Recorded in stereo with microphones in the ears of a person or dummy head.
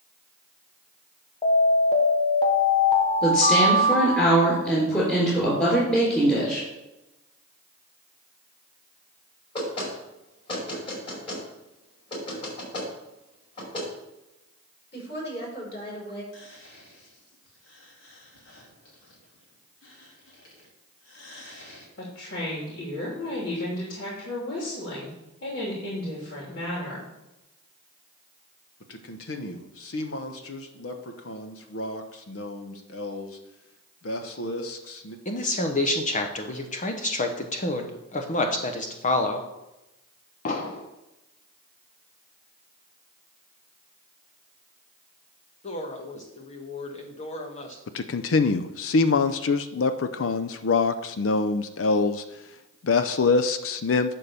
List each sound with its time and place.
1.4 s an alarm: 25° left (ahead or behind), 1.5 m
3.2 s a woman speaking: 10° left (ahead or behind), 3.5 m
9.6 s knocking: 35° left (ahead or behind), 6 m
14.9 s a woman speaking: 35° left (ahead or behind), 5.5 m
16.3 s whispering: 85° left, 2.5 m
22.0 s a woman speaking: 70° left (ahead or behind), 3 m
28.8 s a man speaking: 75° left (ahead or behind), 1.3 m
35.2 s a man speaking: 40° left (ahead or behind), 1.1 m
40.5 s an explosion: 45° left (ahead or behind), 1.0 m
45.6 s a woman speaking: 40° left (ahead or behind), 1.4 m
47.9 s a man speaking: 70° left (ahead or behind), 0.6 m